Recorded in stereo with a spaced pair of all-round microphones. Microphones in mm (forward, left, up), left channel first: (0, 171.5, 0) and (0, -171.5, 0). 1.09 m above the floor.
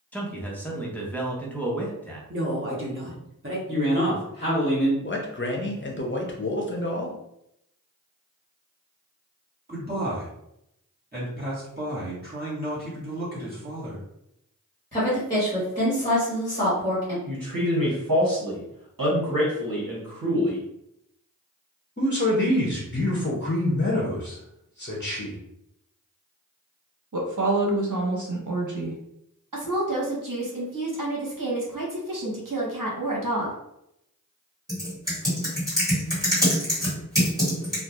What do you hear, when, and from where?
0.1 s a man speaking: 5° left (ahead or behind), 0.7 m
2.3 s a woman speaking: 40° right (ahead or behind), 0.8 m
3.7 s a man speaking: 25° left (ahead or behind), 1.0 m
5.0 s a man speaking: 35° left (ahead or behind), 0.5 m
9.7 s a man speaking: 30° right (ahead or behind), 1.5 m
14.9 s a woman speaking: 10° left (ahead or behind), 1.2 m
17.3 s a man speaking: 75° right (ahead or behind), 1.4 m
22.0 s a man speaking: 30° left (ahead or behind), 0.6 m
27.1 s a woman speaking: 60° right (ahead or behind), 0.7 m
29.5 s a woman speaking: 70° right (ahead or behind), 0.9 m
34.7 s typing on a keyboard: 10° right (ahead or behind), 1.6 m